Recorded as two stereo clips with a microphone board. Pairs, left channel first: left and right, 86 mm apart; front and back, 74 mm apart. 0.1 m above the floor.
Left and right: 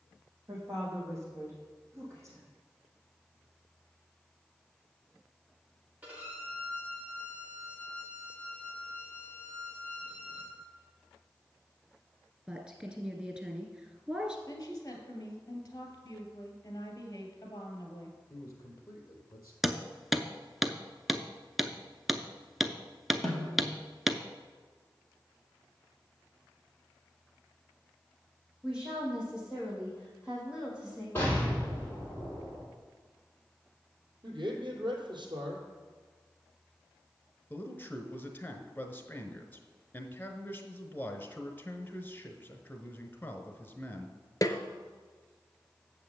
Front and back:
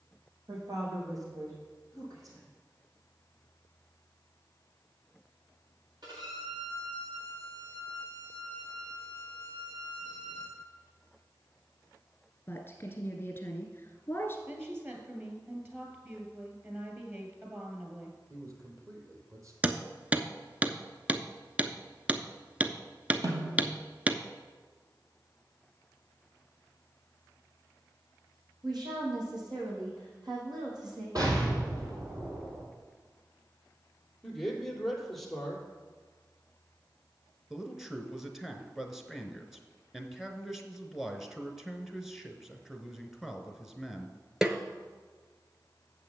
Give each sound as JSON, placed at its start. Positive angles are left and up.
{"t": 0.5, "sound": "a woman speaking", "azimuth_deg": -145, "distance_m": 4.5}
{"t": 6.0, "sound": "a violin", "azimuth_deg": -160, "distance_m": 4.5}
{"t": 12.5, "sound": "a woman speaking", "azimuth_deg": -25, "distance_m": 1.6}
{"t": 14.5, "sound": "a woman speaking", "azimuth_deg": 125, "distance_m": 2.0}
{"t": 18.3, "sound": "a man speaking", "azimuth_deg": 140, "distance_m": 2.5}
{"t": 19.6, "sound": "hammering", "azimuth_deg": -175, "distance_m": 0.6}
{"t": 23.2, "sound": "a snare drum", "azimuth_deg": 175, "distance_m": 1.9}
{"t": 28.6, "sound": "a woman speaking", "azimuth_deg": -170, "distance_m": 4.5}
{"t": 31.1, "sound": "an explosion", "azimuth_deg": 155, "distance_m": 4.0}
{"t": 34.2, "sound": "a man speaking", "azimuth_deg": -90, "distance_m": 2.5}
{"t": 37.5, "sound": "a man speaking", "azimuth_deg": 100, "distance_m": 1.1}
{"t": 44.4, "sound": "a snare drum", "azimuth_deg": 100, "distance_m": 0.7}